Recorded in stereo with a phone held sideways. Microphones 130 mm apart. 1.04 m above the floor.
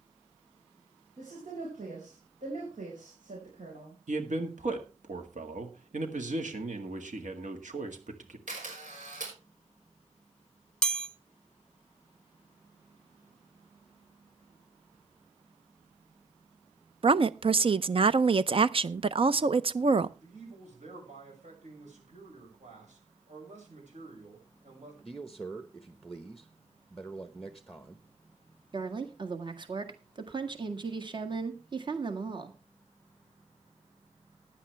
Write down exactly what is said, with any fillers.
This is the nucleus. The nucleus, said the colonel. He had been put, poor fellow, in a position in which he had no choice but to get... From it proceeds not only its action, but also its world. The evils thereby affecting the superior class are less material and less... Deal, sir, if you please. Better luck next time. Darley, of the waxwork, the Punch and Judy Showman, he found them all.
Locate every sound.
1.2 s a woman speaking: 80° right, 5 m
4.1 s a man speaking: 75° right (ahead or behind), 1.8 m
8.5 s a camera shutter: 80° right, 5.5 m
10.8 s a chime: 5° left (ahead or behind), 1.0 m
17.0 s a woman speaking: 45° right (ahead or behind), 0.6 m
20.2 s a man speaking: 70° right (ahead or behind), 6.5 m
25.0 s a man speaking: 5° left (ahead or behind), 0.9 m
28.7 s a woman speaking: 35° right (ahead or behind), 1.8 m